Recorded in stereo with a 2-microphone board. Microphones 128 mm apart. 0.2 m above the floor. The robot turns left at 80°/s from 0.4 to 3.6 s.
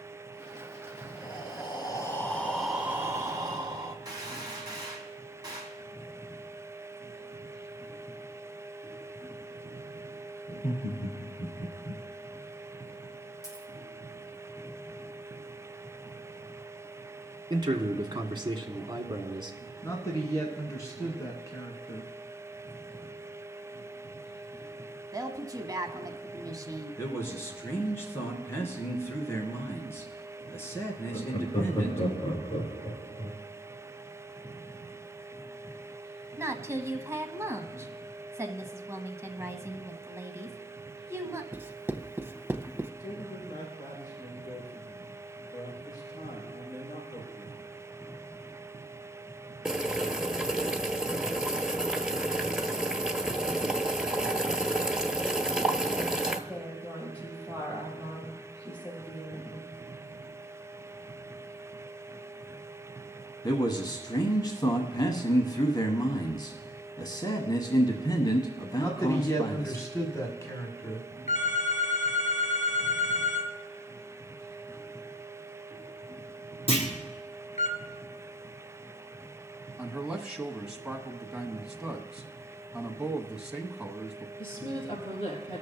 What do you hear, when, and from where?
1.1 s breathing: 120° left, 1.3 m; by 4.0 s 75° right, 1.3 m
4.0 s a gunshot: 30° right (ahead or behind), 1.7 m
10.5 s laughter: 70° left (ahead or behind), 4 m
13.4 s a dropped coin: 25° left (ahead or behind), 4 m
17.5 s a man speaking: 35° right (ahead or behind), 1.6 m
19.8 s a man speaking: 25° left (ahead or behind), 1.8 m
25.1 s a woman speaking: 30° right (ahead or behind), 1.1 m
27.0 s a man speaking: 20° left (ahead or behind), 2.5 m
31.1 s laughter: 45° left (ahead or behind), 2.5 m
36.4 s a woman speaking: 20° right (ahead or behind), 1.0 m
41.5 s writing: 15° right (ahead or behind), 0.6 m
43.0 s a man speaking: 25° left (ahead or behind), 6.5 m
49.6 s boiling: 5° right (ahead or behind), 0.9 m
56.5 s a woman speaking: 10° left (ahead or behind), 6.5 m
63.4 s a man speaking: 30° left (ahead or behind), 1.1 m
68.8 s a man speaking: 20° left (ahead or behind), 1.6 m
71.3 s a phone ringing: 60° left (ahead or behind), 2 m
76.7 s a clunk: 45° left (ahead or behind), 3.5 m
79.8 s a man speaking: 5° right (ahead or behind), 1.0 m
84.4 s a woman speaking: 40° left (ahead or behind), 4.5 m